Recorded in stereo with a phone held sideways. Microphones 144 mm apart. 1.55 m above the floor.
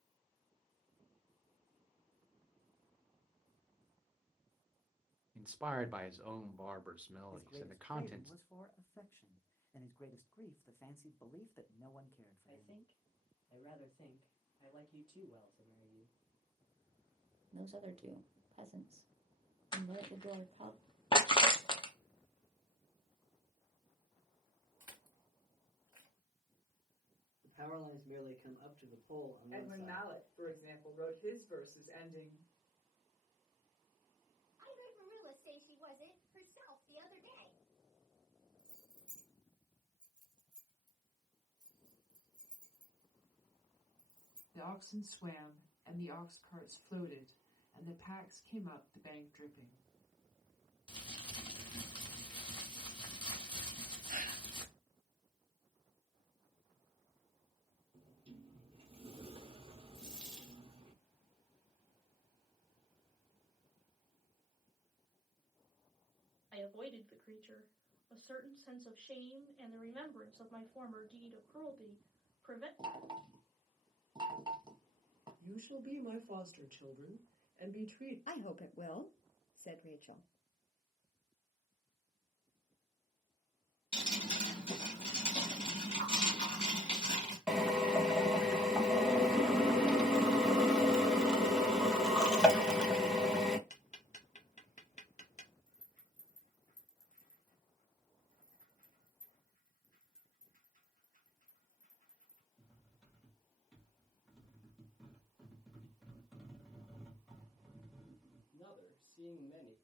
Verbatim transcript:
Inspired by his own barbarous melodies and the contents was for affection, and his greatest grief the fancied belief that no one cared for I him. I think, I rather think, I like you too well to marry you. Those other two peasants. And what the door pub. The power lines merely come up to the pole on one side. Edmund Mallet, for example, wrote his verses ending. I heard Marilla say she was it herself the other day. The oxen swam, and the ox carts floated, and the packs came up the bank dripping. I avoided the creature. A certain sense of shame and the remembrance of my former deed of cruelty prevent. You shall be my foster children, and be treated. I hope it will, said Rachel. Seeing many,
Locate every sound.
5.3 s a man speaking: 10° right (ahead or behind), 0.6 m
7.3 s a man speaking: 15° left (ahead or behind), 0.6 m
12.5 s a man speaking: 35° left (ahead or behind), 1.8 m
17.5 s a woman speaking: 45° right (ahead or behind), 0.6 m
19.7 s crushing: 35° left (ahead or behind), 0.7 m
24.8 s crushing: 15° right (ahead or behind), 2.5 m
27.4 s a man speaking: 75° right (ahead or behind), 1.3 m
29.5 s a woman speaking: 35° left (ahead or behind), 1.6 m
34.6 s a woman speaking: 20° right (ahead or behind), 2.0 m
38.6 s keys jangling: 30° right (ahead or behind), 1.3 m
44.5 s a woman speaking: 35° left (ahead or behind), 1.1 m
50.9 s crumpling: 35° left (ahead or behind), 0.9 m
54.1 s a gasp: 70° right (ahead or behind), 0.6 m
57.9 s a sliding door: 40° right (ahead or behind), 0.6 m
59.9 s a dropped coin: 5° left (ahead or behind), 1.0 m
66.5 s a woman speaking: 5° left (ahead or behind), 1.6 m
72.8 s knocking: 30° right (ahead or behind), 1.0 m
75.4 s a woman speaking: 80° right, 1.3 m
78.3 s a woman speaking: 60° left (ahead or behind), 0.5 m
83.9 s dripping: 40° left (ahead or behind), 1.9 m
87.5 s a drill: 5° right (ahead or behind), 0.8 m
93.7 s ticking: 55° left (ahead or behind), 0.5 m
95.7 s a rattle: 65° right (ahead or behind), 1.2 m
102.6 s cutlery clinking: centre (ahead or behind), 1.4 m
108.5 s a man speaking: 35° left (ahead or behind), 0.9 m